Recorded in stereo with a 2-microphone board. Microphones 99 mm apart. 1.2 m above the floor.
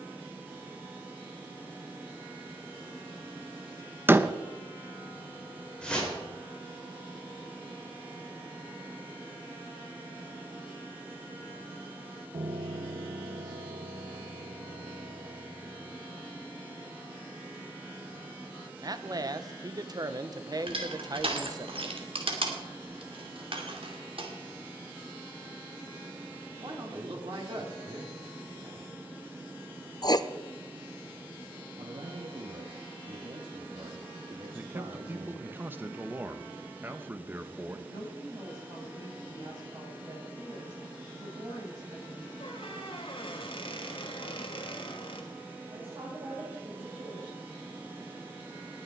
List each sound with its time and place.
4.1 s a door slam: 20° right (ahead or behind), 0.7 m
5.8 s a whoosh: 10° left (ahead or behind), 4.5 m
12.3 s a piano: 80° right, 1.3 m
18.8 s a man speaking: 40° right (ahead or behind), 0.9 m
20.7 s crushing: 65° right (ahead or behind), 2.5 m
26.6 s a man speaking: 55° right (ahead or behind), 3 m
30.0 s writing: 45° left (ahead or behind), 0.5 m
31.8 s a man speaking: 65° right (ahead or behind), 1.4 m
34.5 s a man speaking: 20° right (ahead or behind), 1.0 m
37.9 s a woman speaking: 45° right (ahead or behind), 6.5 m
42.4 s a squeak: 60° left (ahead or behind), 2 m
45.7 s a woman speaking: 55° right (ahead or behind), 5 m